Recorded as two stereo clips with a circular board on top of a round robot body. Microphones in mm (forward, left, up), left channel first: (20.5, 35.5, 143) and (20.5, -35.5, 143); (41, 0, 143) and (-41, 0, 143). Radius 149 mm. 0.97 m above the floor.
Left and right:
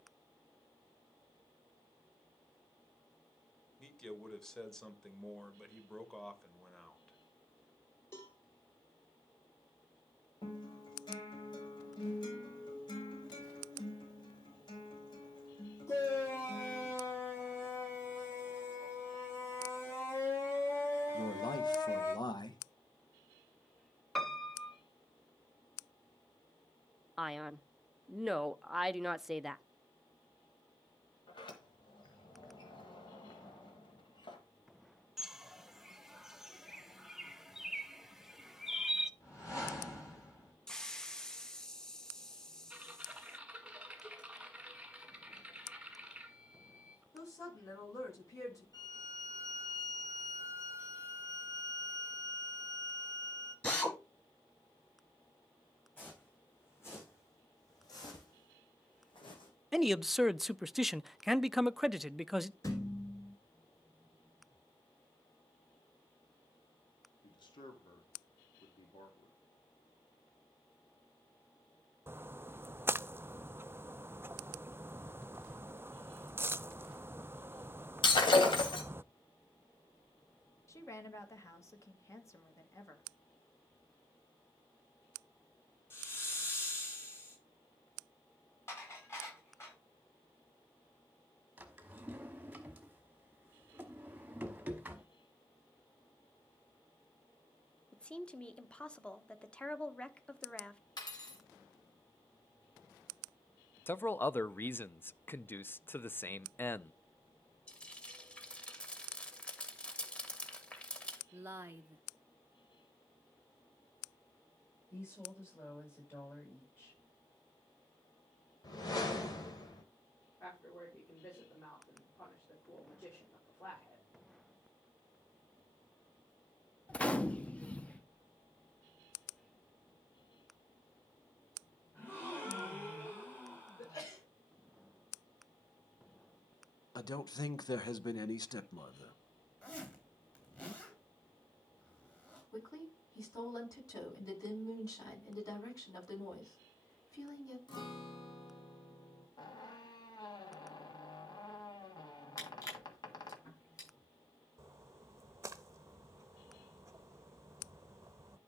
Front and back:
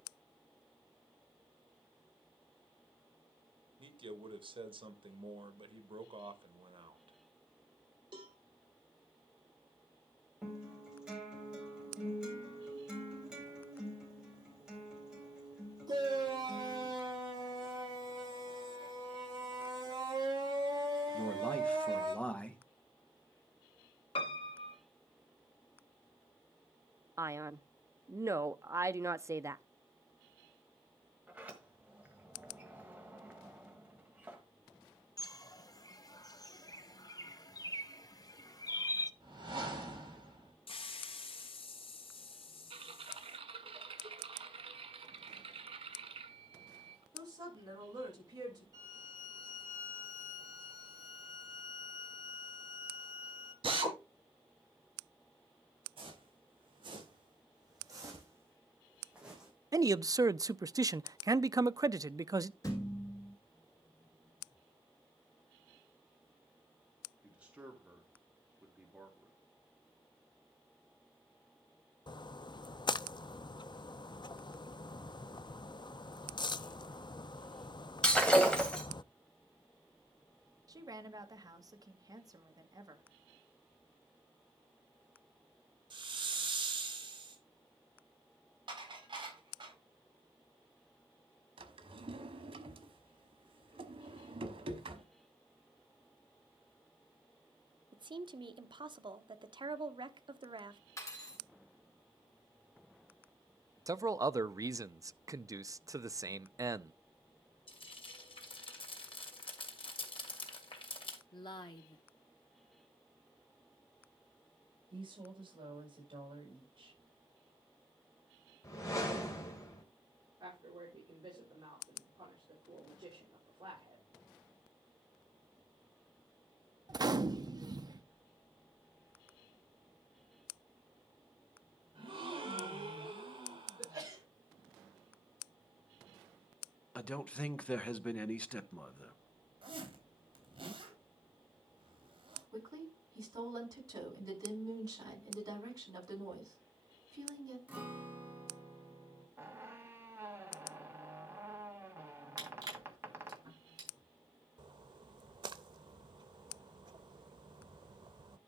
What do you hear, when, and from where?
3.8 s a man speaking: 170° left, 1.6 m
8.1 s a cowbell: 150° left, 0.6 m
10.4 s a guitar: 100° left, 5 m
15.9 s a shout: 140° left, 3.5 m
21.1 s a man speaking: 75° left, 1.5 m
24.1 s a piano: 5° left, 1.8 m
27.2 s a man speaking: 175° right, 0.7 m
31.3 s a sliding door: 105° left, 1.4 m
35.2 s a bird: 10° right, 1.0 m
39.2 s a whoosh: 140° left, 8.5 m
40.7 s a hiss: 5° left, 1.0 m
42.7 s typing on a keyboard: 170° right, 1.5 m
47.1 s a woman speaking: 140° left, 8 m
48.7 s a violin: 130° left, 7 m
53.6 s a drill: 160° left, 6 m
56.0 s footsteps: 160° left, 5 m; by 59.5 s 95° left, 4 m
59.7 s a man speaking: 175° right, 0.6 m
62.6 s a thud: 50° left, 1.2 m
67.2 s a man speaking: 100° left, 1.7 m
72.1 s a splash: 30° right, 0.5 m
78.0 s breaking glass: 80° left, 2.5 m
80.7 s a woman speaking: 135° left, 1.9 m
85.9 s a hiss: 150° left, 3 m
88.7 s dishes clattering: 145° left, 4.5 m
91.6 s a drawer: 165° right, 1.2 m
97.9 s a woman speaking: 165° left, 1.2 m
101.0 s cutlery clinking: 55° left, 3 m
103.9 s a man speaking: 140° left, 0.6 m
107.7 s frying: 15° left, 2.5 m
111.3 s a woman speaking: 30° right, 0.9 m
114.9 s a woman speaking: 150° left, 6 m
118.6 s a whoosh: 55° left, 1.3 m
120.4 s a woman speaking: 140° left, 5 m
126.9 s a gunshot: 155° left, 0.9 m
131.9 s a gasp: 155° left, 3.5 m
133.8 s a sneeze: 130° left, 4.5 m
136.9 s a man speaking: 75° left, 0.9 m
139.6 s a zipper: 160° left, 3.5 m
142.5 s a woman speaking: 130° left, 7.5 m
147.7 s a guitar: 105° left, 3.5 m
149.4 s a squeak: 115° left, 1.5 m
152.4 s crushing: 135° left, 6 m
154.6 s a splash: 145° right, 0.7 m